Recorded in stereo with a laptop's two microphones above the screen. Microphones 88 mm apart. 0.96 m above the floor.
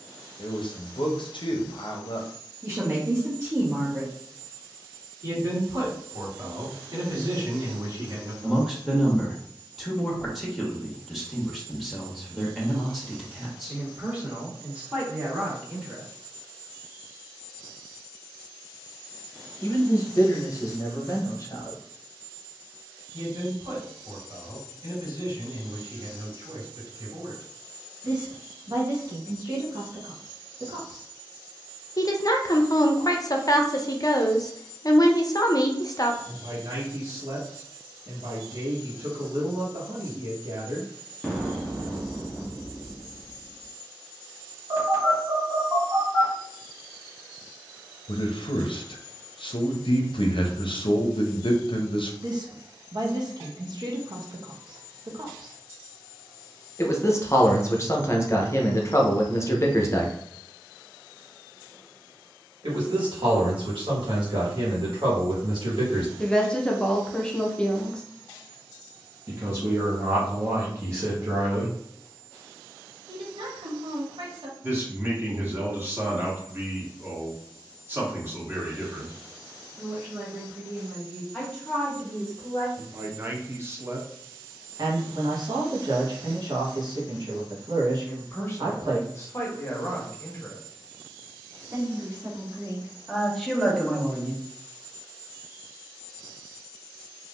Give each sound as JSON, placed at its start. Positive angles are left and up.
{"t": 0.4, "sound": "a man speaking", "side_deg": 65, "distance_m": 0.6}
{"t": 2.6, "sound": "a woman speaking", "side_deg": -35, "distance_m": 1.3}
{"t": 5.2, "sound": "a man speaking", "side_deg": -55, "distance_m": 2.0}
{"t": 8.4, "sound": "a man speaking", "side_deg": 0, "distance_m": 1.1}
{"t": 13.7, "sound": "a man speaking", "side_deg": -20, "distance_m": 1.4}
{"t": 19.6, "sound": "a man speaking", "side_deg": 40, "distance_m": 0.8}
{"t": 23.1, "sound": "a man speaking", "side_deg": -55, "distance_m": 2.0}
{"t": 28.0, "sound": "a woman speaking", "side_deg": -50, "distance_m": 0.7}
{"t": 32.0, "sound": "a woman speaking", "side_deg": 45, "distance_m": 0.5}
{"t": 36.2, "sound": "a man speaking", "side_deg": -65, "distance_m": 1.2}
{"t": 41.2, "sound": "an explosion", "side_deg": -5, "distance_m": 0.6}
{"t": 44.7, "sound": "a phone buzzing", "side_deg": -40, "distance_m": 1.9}
{"t": 48.1, "sound": "a man speaking", "side_deg": 70, "distance_m": 0.6}
{"t": 52.2, "sound": "a woman speaking", "side_deg": -50, "distance_m": 0.7}
{"t": 56.8, "sound": "a man speaking", "side_deg": 35, "distance_m": 0.6}
{"t": 62.6, "sound": "a man speaking", "side_deg": -65, "distance_m": 1.3}
{"t": 66.2, "sound": "a woman speaking", "side_deg": 10, "distance_m": 0.6}
{"t": 69.3, "sound": "a man speaking", "side_deg": -30, "distance_m": 0.8}
{"t": 73.1, "sound": "a woman speaking", "side_deg": -70, "distance_m": 1.0}
{"t": 74.6, "sound": "a man speaking", "side_deg": -25, "distance_m": 1.4}
{"t": 79.8, "sound": "a woman speaking", "side_deg": -55, "distance_m": 1.4}
{"t": 81.3, "sound": "a woman speaking", "side_deg": 10, "distance_m": 0.8}
{"t": 82.8, "sound": "a man speaking", "side_deg": -30, "distance_m": 0.6}
{"t": 84.8, "sound": "a man speaking", "side_deg": -50, "distance_m": 1.0}
{"t": 88.0, "sound": "a man speaking", "side_deg": 30, "distance_m": 0.8}
{"t": 91.7, "sound": "a woman speaking", "side_deg": -40, "distance_m": 1.8}
{"t": 93.1, "sound": "a man speaking", "side_deg": 5, "distance_m": 1.2}